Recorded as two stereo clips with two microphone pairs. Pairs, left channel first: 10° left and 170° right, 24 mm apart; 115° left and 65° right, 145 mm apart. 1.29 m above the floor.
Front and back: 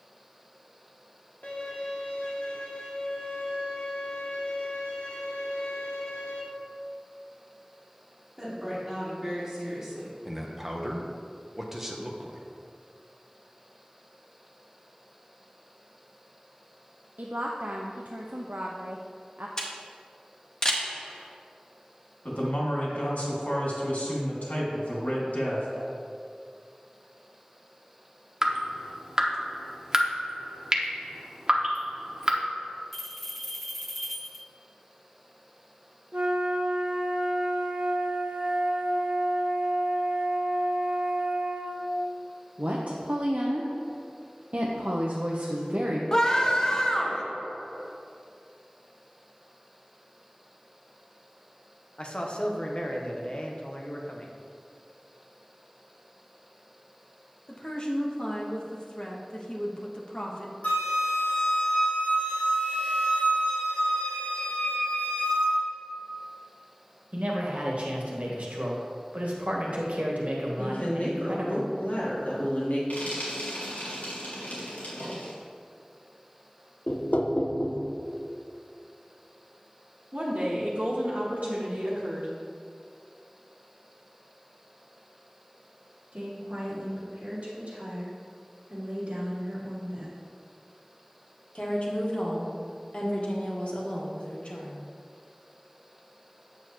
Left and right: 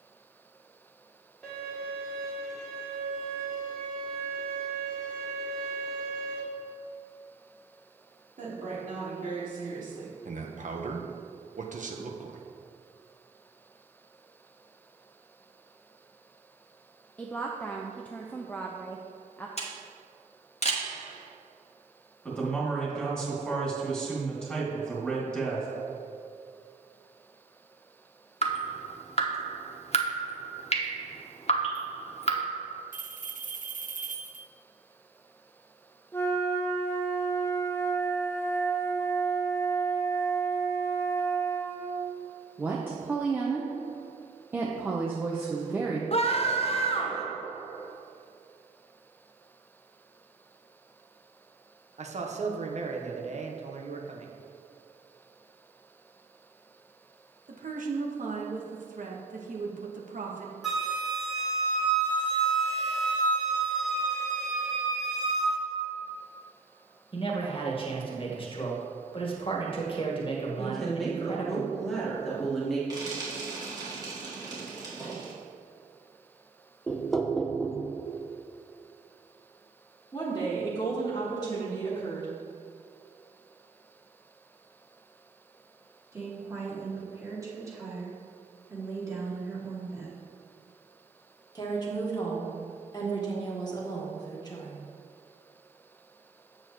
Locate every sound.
1.4 s a violin: 30° left, 1.7 m
8.4 s a woman speaking: 90° right, 2.5 m
10.2 s a man speaking: 90° right, 1.0 m
17.2 s a woman speaking: 160° right, 0.5 m
19.6 s a camera shutter: 75° left, 1.2 m
22.2 s a man speaking: 30° left, 2 m
28.4 s dripping: 135° left, 1.0 m
32.9 s a bell: 65° right, 0.5 m
36.1 s a flute: 170° right, 0.7 m
42.6 s a woman speaking: 140° right, 0.8 m
46.1 s a scream: 80° left, 1.0 m
52.0 s a man speaking: 35° right, 1.0 m
57.5 s a woman speaking: 40° right, 1.2 m
60.6 s a flute: 25° left, 1.7 m
67.1 s a man speaking: 170° left, 1.5 m
70.6 s a woman speaking: 30° left, 1.6 m
72.9 s frying: straight ahead, 2 m
76.9 s knocking: 30° left, 0.6 m
80.1 s a woman speaking: straight behind, 1.3 m
86.1 s a woman speaking: 130° right, 2 m
91.5 s a woman speaking: 55° left, 1.4 m